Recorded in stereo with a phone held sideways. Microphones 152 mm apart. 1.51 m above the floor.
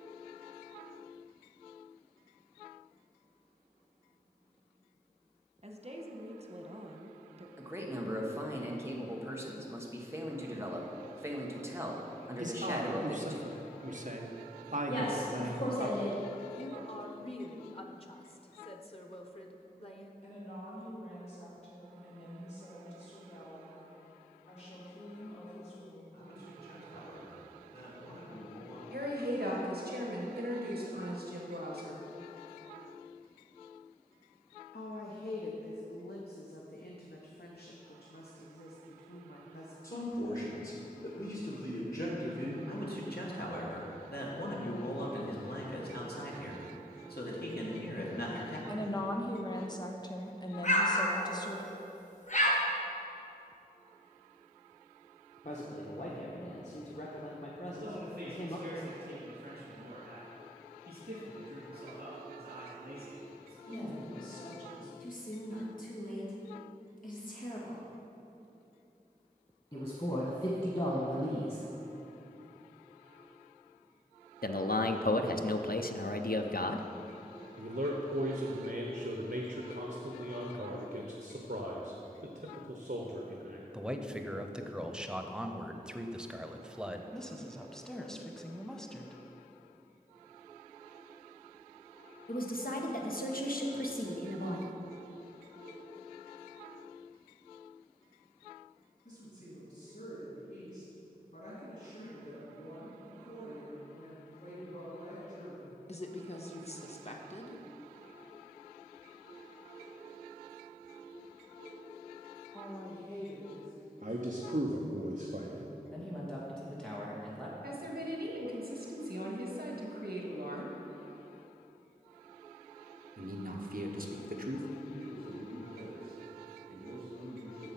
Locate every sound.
5.6 s a woman speaking: 40° right (ahead or behind), 0.8 m
7.6 s a man speaking: 15° right (ahead or behind), 1.1 m
12.4 s a man speaking: 55° right (ahead or behind), 0.9 m
14.9 s a woman speaking: 70° left (ahead or behind), 3 m
16.5 s a woman speaking: 35° left (ahead or behind), 0.8 m
20.2 s a woman speaking: 45° left (ahead or behind), 3.5 m
26.1 s a man speaking: 80° left, 3 m
28.9 s a woman speaking: 80° right, 1.2 m
34.7 s a woman speaking: 85° left, 0.9 m
39.8 s a man speaking: 65° left (ahead or behind), 1.5 m
42.7 s a man speaking: 80° left, 1.8 m
48.7 s a woman speaking: 25° left (ahead or behind), 0.9 m
50.6 s an explosion: 50° left (ahead or behind), 1.1 m
55.4 s a man speaking: 50° left (ahead or behind), 0.9 m
57.6 s a man speaking: 80° right, 2.5 m
63.7 s a woman speaking: 60° left (ahead or behind), 3.5 m
65.0 s a woman speaking: 60° left (ahead or behind), 2 m
69.7 s a man speaking: 35° left (ahead or behind), 1.1 m
74.4 s a man speaking: 65° left (ahead or behind), 0.6 m
77.6 s a man speaking: 75° right (ahead or behind), 0.9 m
83.7 s a man speaking: 5° right (ahead or behind), 0.6 m
87.1 s a woman speaking: 5° left (ahead or behind), 0.8 m
92.3 s a woman speaking: 65° left (ahead or behind), 1.1 m
99.0 s a woman speaking: 60° left (ahead or behind), 3 m
105.9 s a woman speaking: 40° left (ahead or behind), 0.9 m
112.5 s a woman speaking: 20° left (ahead or behind), 1.3 m
114.0 s a man speaking: 55° right (ahead or behind), 0.7 m
115.9 s a man speaking: 5° left (ahead or behind), 2.5 m
117.6 s a woman speaking: 75° right (ahead or behind), 1.6 m
123.2 s a man speaking: 65° right (ahead or behind), 1.1 m
124.9 s a man speaking: 75° right (ahead or behind), 1.6 m